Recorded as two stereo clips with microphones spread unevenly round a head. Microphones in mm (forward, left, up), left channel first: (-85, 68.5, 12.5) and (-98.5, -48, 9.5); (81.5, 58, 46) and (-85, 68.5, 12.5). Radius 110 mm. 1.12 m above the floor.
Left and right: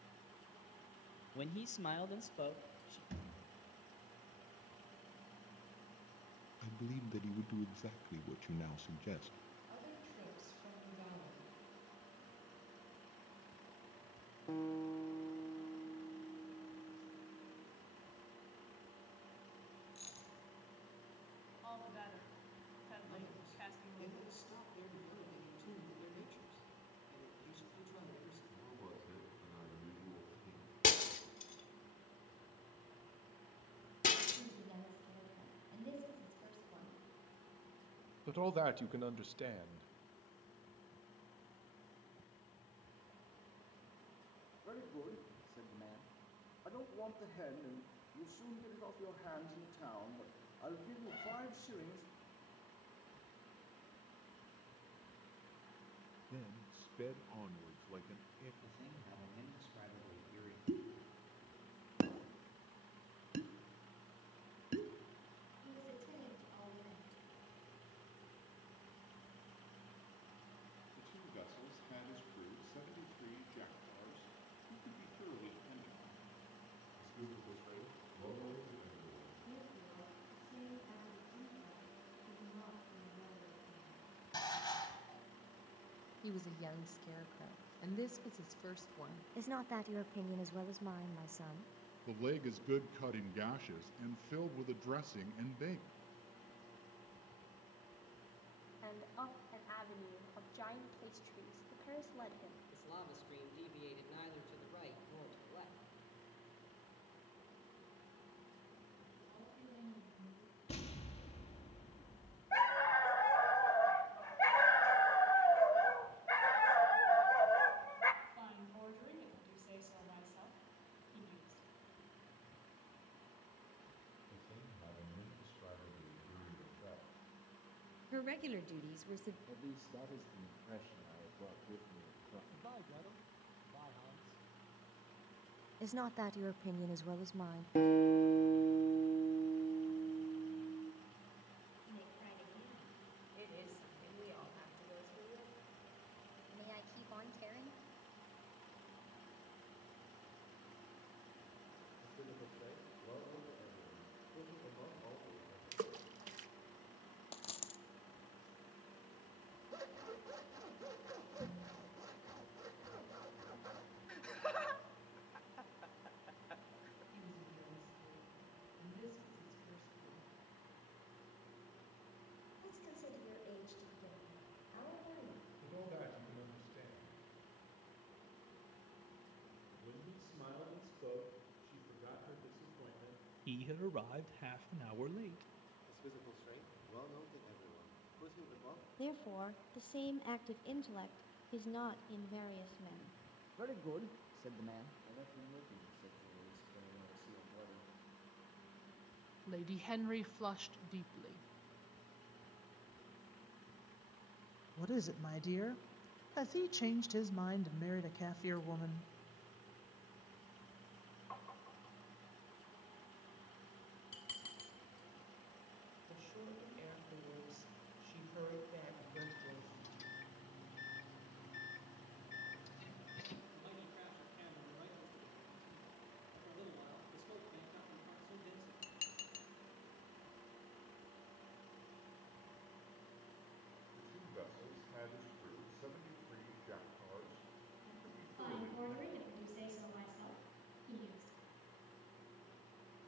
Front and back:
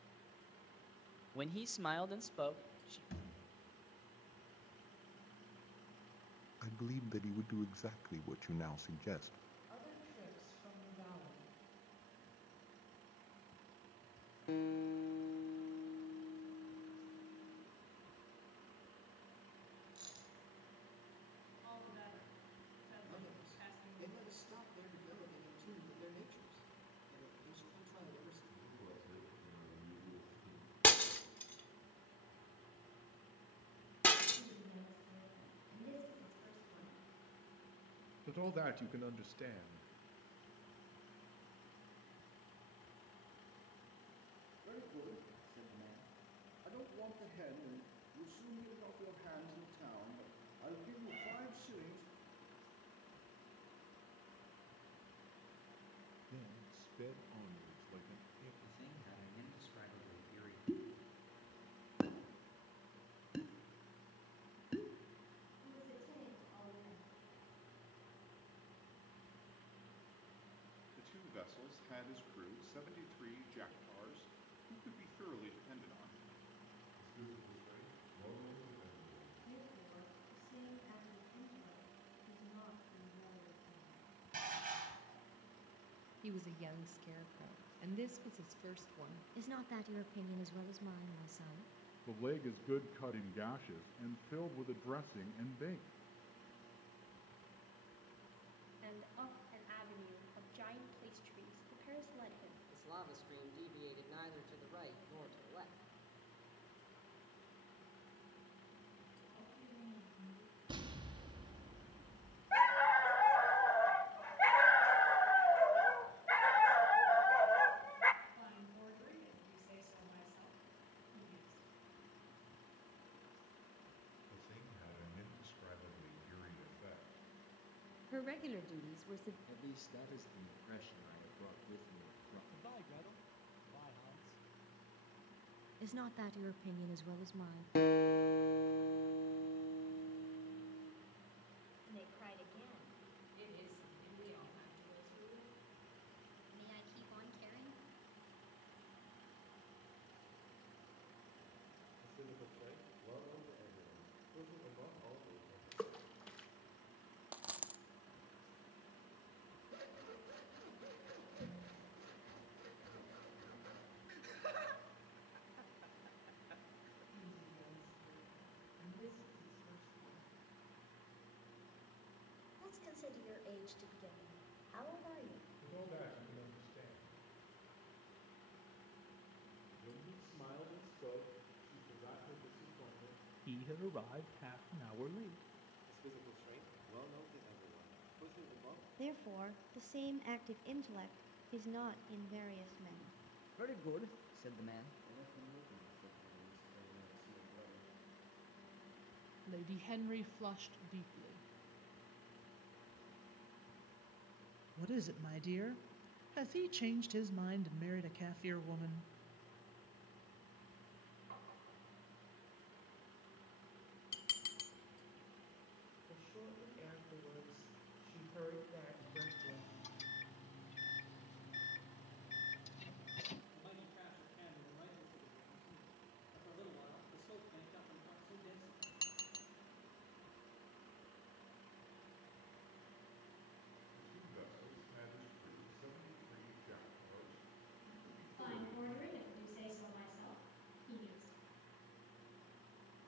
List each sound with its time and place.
1.4 s a man speaking: 95° left, 0.6 m; by 3.0 s 85° left, 1.5 m
3.1 s a thud: 55° right, 3 m
6.6 s a man speaking: 75° left, 0.7 m
9.7 s a woman speaking: 90° right, 5 m
14.5 s a guitar: 15° left, 1.0 m
19.9 s a dropped coin: 110° left, 4 m
21.6 s a woman speaking: 175° left, 6.5 m
23.1 s a man speaking: 120° left, 9 m
28.5 s a man speaking: 175° right, 9 m
30.8 s breaking glass: 75° left, 1.8 m
34.4 s a woman speaking: 140° right, 6 m
38.3 s a man speaking: 135° right, 1.0 m
44.6 s a man speaking: 145° left, 2 m
51.1 s a cat meowing: 125° left, 1.7 m
56.3 s a man speaking: 170° right, 0.8 m
58.6 s a man speaking: 45° right, 3 m
60.7 s a pop: 95° right, 1.1 m
65.6 s a woman speaking: 90° right, 8 m
71.0 s a man speaking: 90° left, 2.5 m
77.0 s a man speaking: 125° right, 7.5 m
79.5 s a woman speaking: 5° right, 8.5 m
84.3 s dishes clattering: 135° left, 4 m
86.2 s a woman speaking: 140° left, 1.4 m
89.3 s a woman speaking: 165° right, 0.9 m
92.1 s a man speaking: 85° right, 0.7 m
98.8 s a woman speaking: 145° left, 3 m
102.7 s a man speaking: 110° left, 3.5 m
109.3 s a woman speaking: 85° right, 9.5 m
110.7 s an explosion: 115° left, 2 m
112.5 s a dog barking: 40° left, 0.9 m
118.2 s a woman speaking: 135° right, 8 m
124.3 s a man speaking: 15° left, 4 m
128.1 s a woman speaking: 95° right, 0.9 m
129.5 s a man speaking: 20° right, 1.8 m
132.5 s a man speaking: 55° right, 1.0 m
135.8 s a woman speaking: 160° right, 0.7 m
137.8 s a guitar: 25° left, 0.9 m
141.9 s a woman speaking: 80° left, 6.5 m
143.3 s a woman speaking: 165° right, 5.5 m
146.5 s a woman speaking: 160° right, 2.5 m
152.0 s a man speaking: 125° left, 4 m
155.7 s a splash: 90° right, 0.9 m
157.3 s a dropped coin: 85° left, 0.7 m
159.7 s scissors: 155° right, 2 m
164.1 s laughter: 165° left, 2.0 m
167.1 s a woman speaking: 85° right, 9 m
172.6 s a woman speaking: 85° left, 6 m
175.6 s a man speaking: 60° right, 4.5 m
179.8 s a man speaking: 70° right, 3 m
183.5 s a man speaking: 105° right, 0.7 m
185.9 s a man speaking: 125° left, 2.5 m
189.0 s a woman speaking: 130° left, 1.2 m
193.6 s a man speaking: 40° right, 0.8 m
195.1 s a man speaking: 130° right, 2.5 m
199.5 s a woman speaking: straight behind, 0.8 m
204.8 s a woman speaking: 145° left, 1.0 m
211.3 s tapping: 160° left, 3.5 m
214.1 s dishes clattering: 20° left, 1.4 m
216.1 s a woman speaking: 100° right, 4 m
219.0 s a microwave: 50° left, 0.7 m
223.5 s a man speaking: 70° right, 3 m
228.8 s dishes clattering: 60° left, 1.2 m
233.9 s a man speaking: 165° right, 4 m
238.3 s a woman speaking: 60° right, 8.5 m